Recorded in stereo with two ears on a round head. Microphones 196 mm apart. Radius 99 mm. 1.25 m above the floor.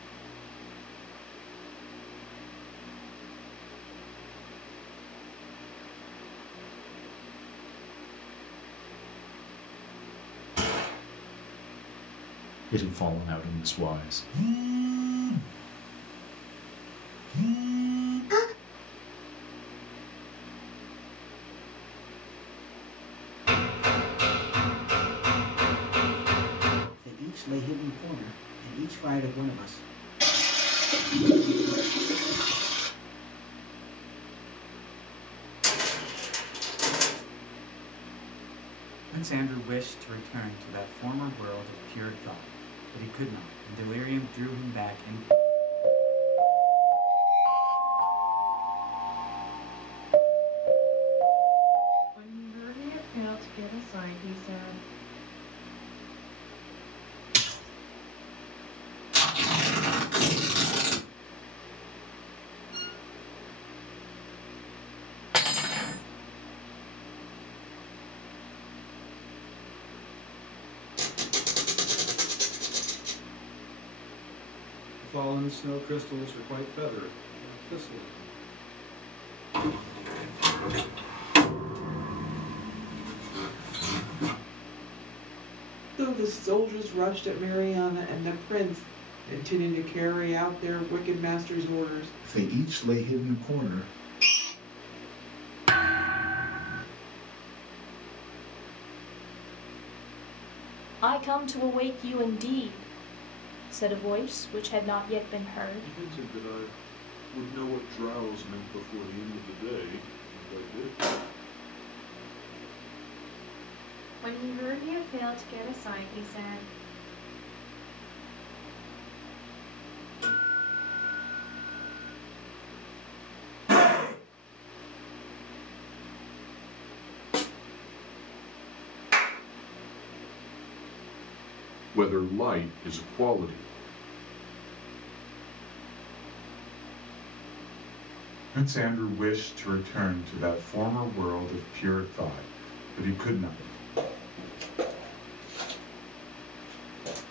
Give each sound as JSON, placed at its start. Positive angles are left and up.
{"t": 10.6, "sound": "a gunshot", "side_deg": -35, "distance_m": 1.4}
{"t": 12.7, "sound": "a man speaking", "side_deg": 50, "distance_m": 0.6}
{"t": 14.3, "sound": "a phone buzzing", "side_deg": -65, "distance_m": 1.1}
{"t": 18.3, "sound": "a gasp", "side_deg": 45, "distance_m": 0.6}
{"t": 23.5, "sound": "hammering", "side_deg": -20, "distance_m": 3.0}
{"t": 26.9, "sound": "a man speaking", "side_deg": -55, "distance_m": 1.0}
{"t": 30.2, "sound": "a toilet flushing", "side_deg": 5, "distance_m": 2.5}
{"t": 35.6, "sound": "a cupboard door", "side_deg": 0, "distance_m": 0.8}
{"t": 39.1, "sound": "a man speaking", "side_deg": -70, "distance_m": 0.7}
{"t": 45.3, "sound": "an alarm", "side_deg": -30, "distance_m": 1.7}
{"t": 52.1, "sound": "a woman speaking", "side_deg": -30, "distance_m": 1.9}
{"t": 57.3, "sound": "a splash", "side_deg": -30, "distance_m": 0.7}
{"t": 59.1, "sound": "tearing paper", "side_deg": -5, "distance_m": 2.5}
{"t": 62.7, "sound": "a violin", "side_deg": -30, "distance_m": 1.2}
{"t": 65.3, "sound": "cutlery clinking", "side_deg": 0, "distance_m": 0.7}
{"t": 71.0, "sound": "a squeak", "side_deg": -20, "distance_m": 1.2}
{"t": 75.0, "sound": "a man speaking", "side_deg": -30, "distance_m": 2.5}
{"t": 79.5, "sound": "a door slam", "side_deg": -25, "distance_m": 1.4}
{"t": 86.0, "sound": "a woman speaking", "side_deg": -35, "distance_m": 1.1}
{"t": 92.2, "sound": "a man speaking", "side_deg": -55, "distance_m": 1.2}
{"t": 94.2, "sound": "a drill", "side_deg": 5, "distance_m": 2.5}
{"t": 95.7, "sound": "a thud", "side_deg": -25, "distance_m": 0.5}
{"t": 101.0, "sound": "a woman speaking", "side_deg": 30, "distance_m": 0.6}
{"t": 105.8, "sound": "a man speaking", "side_deg": 5, "distance_m": 2.0}
{"t": 111.0, "sound": "a pop", "side_deg": -5, "distance_m": 0.9}
{"t": 114.2, "sound": "a woman speaking", "side_deg": -5, "distance_m": 2.0}
{"t": 120.2, "sound": "a guitar", "side_deg": -20, "distance_m": 2.5}
{"t": 123.7, "sound": "a scream", "side_deg": -45, "distance_m": 1.6}
{"t": 127.3, "sound": "a snare drum", "side_deg": 25, "distance_m": 0.6}
{"t": 129.1, "sound": "a clap", "side_deg": -40, "distance_m": 0.9}
{"t": 131.9, "sound": "a man speaking", "side_deg": 5, "distance_m": 1.7}
{"t": 138.5, "sound": "a man speaking", "side_deg": -15, "distance_m": 2.0}
{"t": 143.6, "sound": "footsteps", "side_deg": -25, "distance_m": 2.0}